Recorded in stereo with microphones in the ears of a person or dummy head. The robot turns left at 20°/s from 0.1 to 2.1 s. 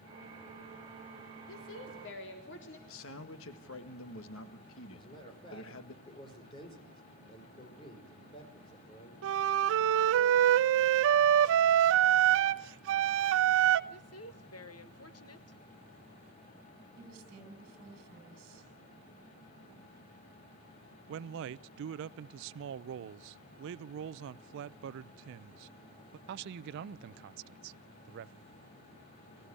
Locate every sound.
1.5 s a woman speaking: 80° left, 3.5 m; by 2.8 s 70° left (ahead or behind), 3.5 m
2.9 s a man speaking: 75° left (ahead or behind), 1.8 m
4.9 s a man speaking: 30° left (ahead or behind), 5 m
9.2 s a flute: 80° right, 0.9 m
13.9 s a woman speaking: 75° left (ahead or behind), 1.5 m
17.0 s a woman speaking: 45° right (ahead or behind), 7.5 m
21.1 s a man speaking: 65° right (ahead or behind), 0.6 m
26.3 s a man speaking: 60° right (ahead or behind), 0.7 m